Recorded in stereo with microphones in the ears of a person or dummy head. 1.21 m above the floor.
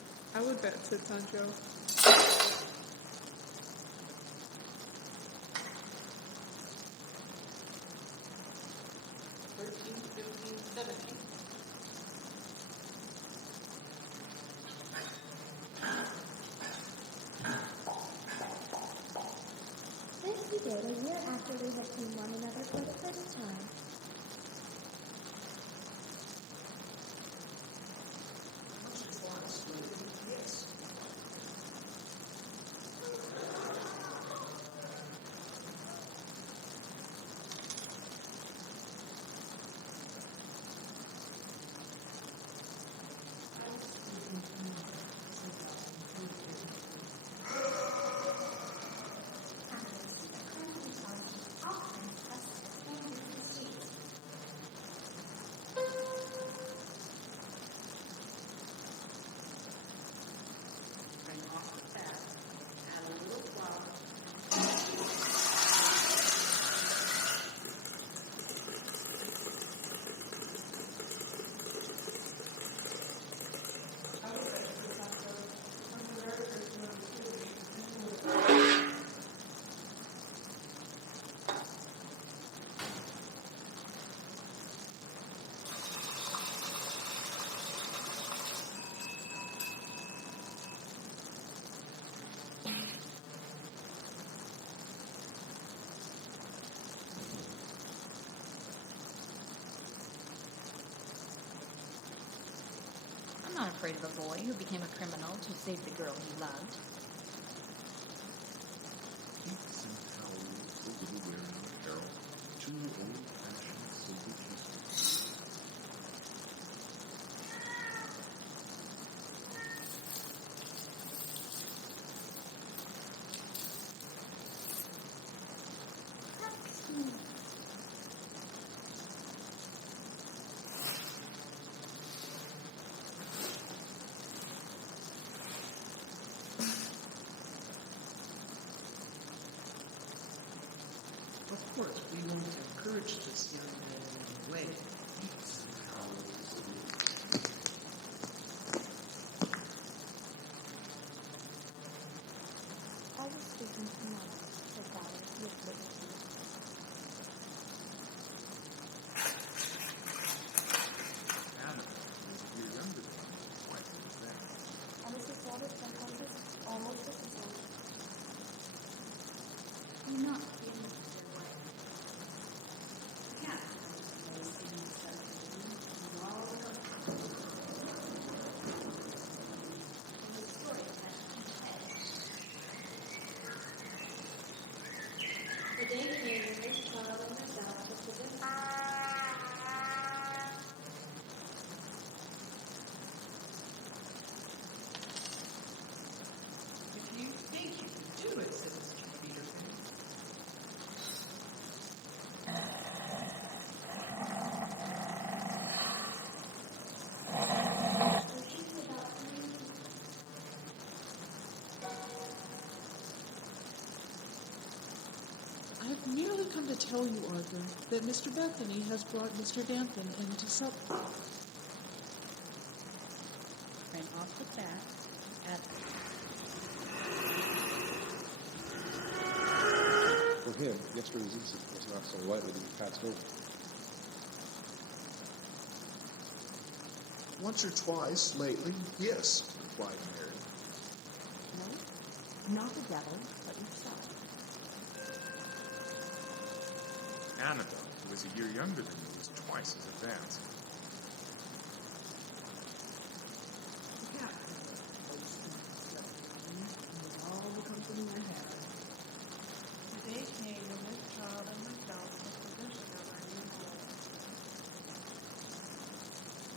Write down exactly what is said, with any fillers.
I would bet sits on Joe. thirteen, fifteen, seventeen. This he did a year after they had seen one another for the first time. I'm not afraid of a boy who became a criminal to save the girl he loved. Somehow a little wearing apparel, two old-fashioned silver kisses. Of course, we won't have courage to stand there in any way. I was speaking to Mama, said Violet with liberty. Adam, you remember them quite exactly. And Missus Walter sometimes is almost as simple. You're not feeling The day came when Miss Child and herself was to visit. If you think you can do it, said Mister Peterson. I've merely come to tell you, Arthur, that Mister Bethany has brought Mister Danton in to supper. Ran off the bat at For him, yesterday's incident was not so lightly to be passed over. Once or twice lately, yes, replied Mary. No, not the devil, but yourself. Annabelle, who was a year younger than me, was twice as advanced. Yeah. All the company I had. The day came when Miss Child and myself took possession of our new home.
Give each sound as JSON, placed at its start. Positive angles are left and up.
{"t": 0.3, "sound": "a woman speaking", "side_deg": 50, "distance_m": 0.6}
{"t": 1.9, "sound": "breaking glass", "side_deg": -5, "distance_m": 2.5}
{"t": 5.5, "sound": "tapping", "side_deg": -70, "distance_m": 3.5}
{"t": 9.6, "sound": "a man speaking", "side_deg": 10, "distance_m": 4.5}
{"t": 14.7, "sound": "a squeak", "side_deg": -75, "distance_m": 3.5}
{"t": 17.9, "sound": "a pop", "side_deg": 20, "distance_m": 3.0}
{"t": 20.2, "sound": "a woman speaking", "side_deg": -20, "distance_m": 1.2}
{"t": 22.7, "sound": "knocking", "side_deg": 60, "distance_m": 1.7}
{"t": 28.8, "sound": "a man speaking", "side_deg": 65, "distance_m": 4.5}
{"t": 33.0, "sound": "a gasp", "side_deg": 70, "distance_m": 1.0}
{"t": 37.5, "sound": "a dropped coin", "side_deg": -65, "distance_m": 1.2}
{"t": 43.6, "sound": "a woman speaking", "side_deg": -60, "distance_m": 2.5}
{"t": 47.4, "sound": "a shout", "side_deg": 75, "distance_m": 5.0}
{"t": 49.7, "sound": "a woman speaking", "side_deg": 20, "distance_m": 5.5}
{"t": 55.8, "sound": "a piano", "side_deg": -5, "distance_m": 1.6}
{"t": 61.3, "sound": "a woman speaking", "side_deg": -50, "distance_m": 2.5}
{"t": 64.5, "sound": "a toilet flushing", "side_deg": 75, "distance_m": 4.0}
{"t": 67.6, "sound": "a pop", "side_deg": 20, "distance_m": 1.8}
{"t": 74.2, "sound": "a woman speaking", "side_deg": 25, "distance_m": 7.5}
{"t": 78.2, "sound": "dishes clattering", "side_deg": -45, "distance_m": 0.6}
{"t": 82.8, "sound": "a gunshot", "side_deg": 0, "distance_m": 1.6}
{"t": 85.7, "sound": "boiling", "side_deg": 20, "distance_m": 3.0}
{"t": 88.7, "sound": "a doorbell", "side_deg": 40, "distance_m": 8.0}
{"t": 92.7, "sound": "a snare drum", "side_deg": -5, "distance_m": 1.4}
{"t": 97.1, "sound": "a thud", "side_deg": 5, "distance_m": 5.0}
{"t": 103.4, "sound": "a woman speaking", "side_deg": 0, "distance_m": 1.0}
{"t": 109.4, "sound": "a man speaking", "side_deg": -65, "distance_m": 0.9}
{"t": 114.9, "sound": "dishes clattering", "side_deg": 55, "distance_m": 5.0}
{"t": 117.3, "sound": "a cat meowing", "side_deg": 5, "distance_m": 5.5}
{"t": 119.8, "sound": "keys jangling", "side_deg": 35, "distance_m": 2.5}
{"t": 126.2, "sound": "a child speaking", "side_deg": 45, "distance_m": 1.2}
{"t": 130.6, "sound": "footsteps", "side_deg": 20, "distance_m": 2.5}
{"t": 136.6, "sound": "a snare drum", "side_deg": 55, "distance_m": 0.8}
{"t": 141.5, "sound": "a woman speaking", "side_deg": -70, "distance_m": 1.8}
{"t": 145.1, "sound": "a man speaking", "side_deg": 35, "distance_m": 9.5}
{"t": 146.9, "sound": "a crack", "side_deg": 15, "distance_m": 0.6}
{"t": 153.2, "sound": "a woman speaking", "side_deg": -20, "distance_m": 0.7}
{"t": 159.2, "sound": "scissors", "side_deg": 45, "distance_m": 1.2}
{"t": 161.6, "sound": "a man speaking", "side_deg": 75, "distance_m": 0.9}
{"t": 165.0, "sound": "a woman speaking", "side_deg": -15, "distance_m": 2.0}
{"t": 170.1, "sound": "a woman speaking", "side_deg": -85, "distance_m": 2.0}
{"t": 173.3, "sound": "a woman speaking", "side_deg": 20, "distance_m": 3.0}
{"t": 176.8, "sound": "a sliding door", "side_deg": -55, "distance_m": 2.0}
{"t": 180.2, "sound": "a woman speaking", "side_deg": -75, "distance_m": 3.0}
{"t": 181.9, "sound": "a bird", "side_deg": 20, "distance_m": 2.5}
{"t": 185.8, "sound": "a woman speaking", "side_deg": -25, "distance_m": 4.0}
{"t": 188.4, "sound": "a trumpet", "side_deg": 15, "distance_m": 2.0}
{"t": 194.9, "sound": "a dropped coin", "side_deg": -5, "distance_m": 1.4}
{"t": 196.9, "sound": "a woman speaking", "side_deg": -70, "distance_m": 2.5}
{"t": 200.9, "sound": "dishes clattering", "side_deg": 0, "distance_m": 2.5}
{"t": 202.5, "sound": "snoring", "side_deg": -15, "distance_m": 0.6}
{"t": 208.3, "sound": "a woman speaking", "side_deg": 20, "distance_m": 5.0}
{"t": 211.8, "sound": "a piano", "side_deg": 0, "distance_m": 1.8}
{"t": 215.8, "sound": "a woman speaking", "side_deg": 30, "distance_m": 0.8}
{"t": 220.9, "sound": "an explosion", "side_deg": -15, "distance_m": 1.0}
{"t": 223.9, "sound": "a woman speaking", "side_deg": -40, "distance_m": 0.6}
{"t": 225.7, "sound": "breathing", "side_deg": 20, "distance_m": 9.5}
{"t": 229.1, "sound": "a flute", "side_deg": -50, "distance_m": 0.5}
{"t": 230.4, "sound": "a man speaking", "side_deg": -25, "distance_m": 0.7}
{"t": 237.4, "sound": "a man speaking", "side_deg": 25, "distance_m": 1.0}
{"t": 241.5, "sound": "a woman speaking", "side_deg": 50, "distance_m": 0.8}
{"t": 244.9, "sound": "a flute", "side_deg": 5, "distance_m": 6.5}
{"t": 247.4, "sound": "a man speaking", "side_deg": 70, "distance_m": 0.9}
{"t": 254.0, "sound": "a woman speaking", "side_deg": 65, "distance_m": 1.2}
{"t": 259.9, "sound": "a woman speaking", "side_deg": 0, "distance_m": 1.9}